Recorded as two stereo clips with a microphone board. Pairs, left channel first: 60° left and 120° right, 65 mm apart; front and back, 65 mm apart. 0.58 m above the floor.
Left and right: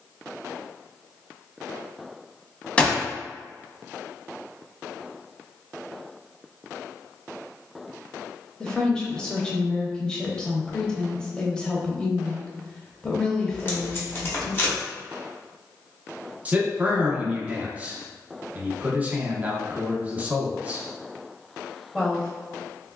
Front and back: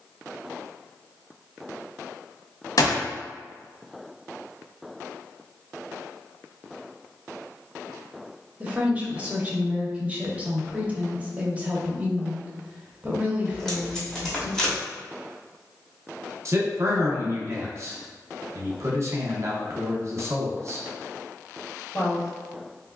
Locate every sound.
2.8 s a gunshot: 10° right, 0.7 m
8.6 s a woman speaking: 130° left, 0.7 m
13.5 s tape being pulled: 75° left, 1.0 m
16.4 s a man speaking: straight behind, 0.7 m
21.9 s a woman speaking: 15° right, 1.8 m